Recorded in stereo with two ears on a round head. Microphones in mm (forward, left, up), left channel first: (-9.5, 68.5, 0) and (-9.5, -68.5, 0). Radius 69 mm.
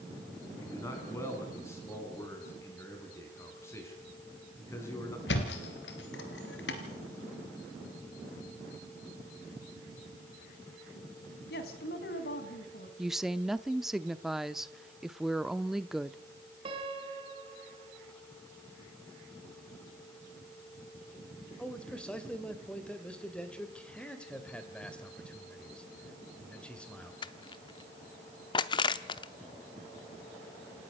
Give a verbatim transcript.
Do not dwell on these small words in your everyday conversation, because you are not. Yes, the mother of all beautiful. You say nothing signifies if we're only good. Oh, it's precisely my point that Mister Densher can't have had vast opportunities. And then she smiled.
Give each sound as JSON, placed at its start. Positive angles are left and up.
{"t": 0.6, "sound": "a man speaking", "side_deg": 15, "distance_m": 6.0}
{"t": 5.3, "sound": "a thud", "side_deg": 90, "distance_m": 3.0}
{"t": 11.5, "sound": "a man speaking", "side_deg": 75, "distance_m": 4.0}
{"t": 13.0, "sound": "a woman speaking", "side_deg": 0, "distance_m": 0.6}
{"t": 16.6, "sound": "a piano", "side_deg": -35, "distance_m": 3.0}
{"t": 21.6, "sound": "a man speaking", "side_deg": 5, "distance_m": 2.5}
{"t": 27.2, "sound": "crushing", "side_deg": 30, "distance_m": 0.7}